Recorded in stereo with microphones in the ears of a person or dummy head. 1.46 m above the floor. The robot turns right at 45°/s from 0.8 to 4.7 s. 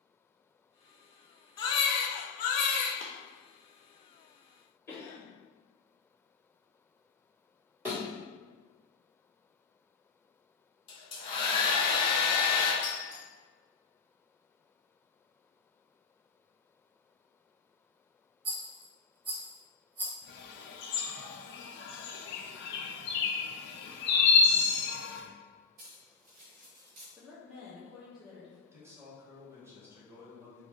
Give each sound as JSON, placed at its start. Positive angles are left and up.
{"t": 1.6, "sound": "a baby crying", "azimuth_deg": 35, "distance_m": 0.5}
{"t": 3.0, "sound": "tapping", "side_deg": 40, "distance_m": 0.6}
{"t": 4.9, "sound": "a cough", "side_deg": 15, "distance_m": 0.7}
{"t": 7.8, "sound": "a thud", "side_deg": -10, "distance_m": 1.5}
{"t": 10.9, "sound": "a hair dryer", "side_deg": 30, "distance_m": 1.4}
{"t": 12.8, "sound": "breaking glass", "side_deg": 40, "distance_m": 1.6}
{"t": 18.4, "sound": "a rattle", "side_deg": -10, "distance_m": 0.9}
{"t": 20.2, "sound": "a bird", "side_deg": 70, "distance_m": 0.8}
{"t": 25.8, "sound": "cutlery clinking", "side_deg": -45, "distance_m": 1.3}
{"t": 27.2, "sound": "a woman speaking", "side_deg": 0, "distance_m": 0.7}
{"t": 28.7, "sound": "a man speaking", "side_deg": -15, "distance_m": 1.5}